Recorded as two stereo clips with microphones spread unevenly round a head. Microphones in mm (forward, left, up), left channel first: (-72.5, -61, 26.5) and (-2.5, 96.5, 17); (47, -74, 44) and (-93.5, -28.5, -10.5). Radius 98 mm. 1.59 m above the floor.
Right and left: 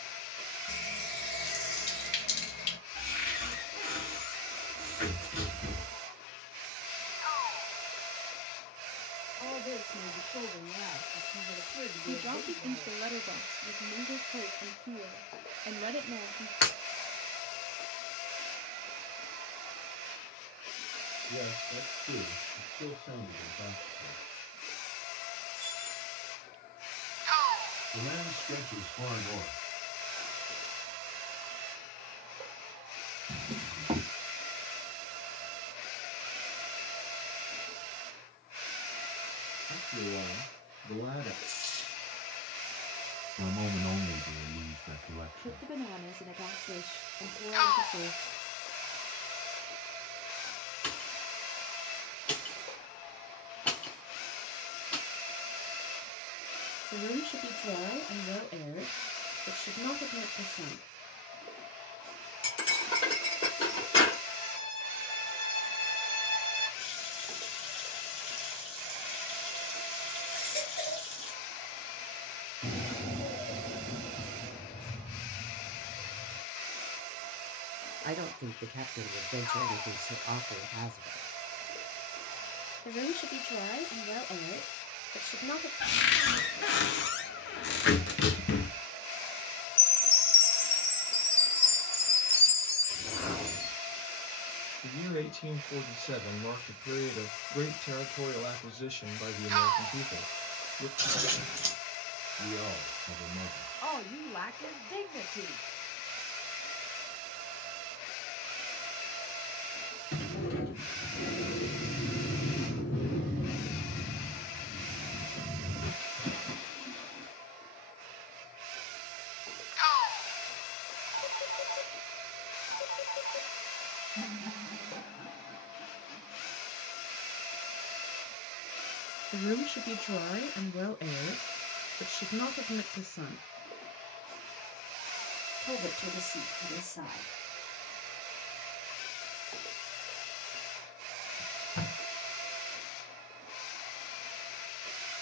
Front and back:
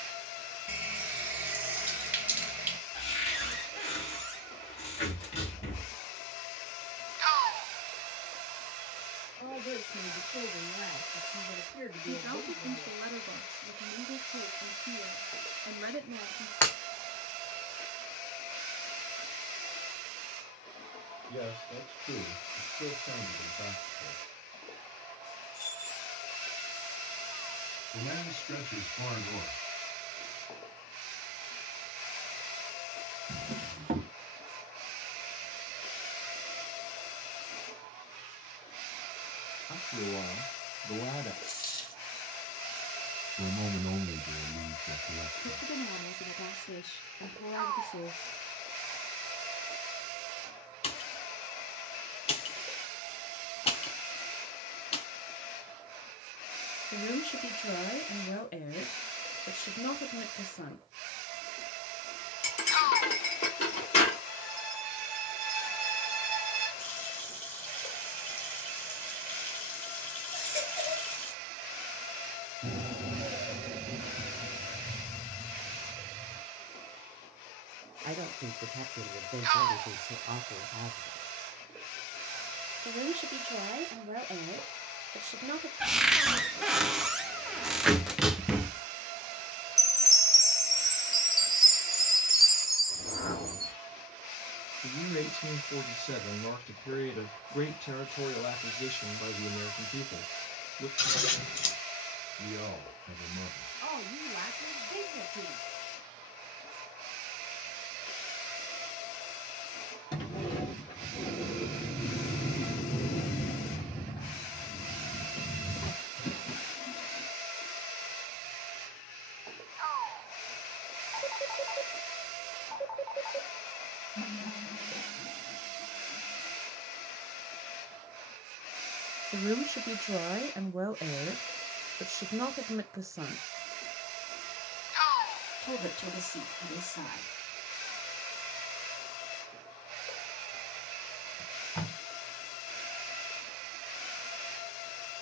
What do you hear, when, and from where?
0.7 s a running tap: 105° right, 1.3 m
2.9 s a cupboard door: 60° right, 3 m
9.4 s a woman speaking: 50° right, 3.5 m
12.1 s a woman speaking: 120° left, 0.7 m
16.6 s breaking glass: 80° right, 1.8 m
21.3 s a man speaking: 65° right, 2.5 m
25.5 s keys jangling: 40° right, 2.5 m
27.9 s a man speaking: 40° right, 3 m
33.3 s a drawer: 110° left, 0.7 m
39.7 s a man speaking: 75° right, 1.3 m
41.4 s a dropped coin: 65° right, 3.5 m
43.4 s a man speaking: 120° left, 2.0 m
45.4 s a woman speaking: 15° right, 0.7 m
50.8 s a pop: 35° right, 0.8 m
56.9 s a woman speaking: 50° right, 1.1 m
62.4 s cutlery clinking: 50° right, 2.5 m
64.3 s a violin: 100° left, 1.5 m
66.8 s a running tap: 85° right, 2 m
70.3 s a baby crying: 70° right, 3 m
72.6 s an explosion: 155° right, 1.6 m
78.0 s a woman speaking: 105° left, 0.7 m
82.8 s a woman speaking: 160° right, 1.1 m
85.8 s a cupboard door: 100° right, 0.6 m
89.8 s a chime: 85° right, 1.2 m
92.9 s a whoosh: 60° right, 2.5 m
94.8 s a man speaking: 55° right, 1.9 m
101.0 s scissors: 10° right, 1.1 m
102.4 s a man speaking: 120° left, 1.8 m
103.8 s a woman speaking: 165° left, 1.4 m
110.1 s a sliding door: 70° right, 1.9 m
116.0 s a splash: 40° right, 2.5 m
121.1 s a phone ringing: 105° right, 1.4 m
124.2 s laughter: 40° right, 3 m
129.3 s a woman speaking: 115° right, 0.7 m
135.6 s a woman speaking: 55° right, 2.5 m
141.4 s tape being pulled: 80° right, 2 m